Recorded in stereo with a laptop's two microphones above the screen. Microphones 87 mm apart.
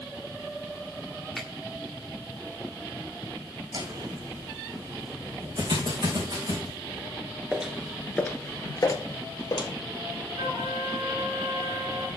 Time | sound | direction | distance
1.4 | a finger snap | 5° left (ahead or behind) | 1.7 m
3.7 | footsteps | 55° right (ahead or behind) | 2.5 m
7.5 | footsteps | 15° right (ahead or behind) | 1.1 m
10.4 | a trumpet | 70° right (ahead or behind) | 3 m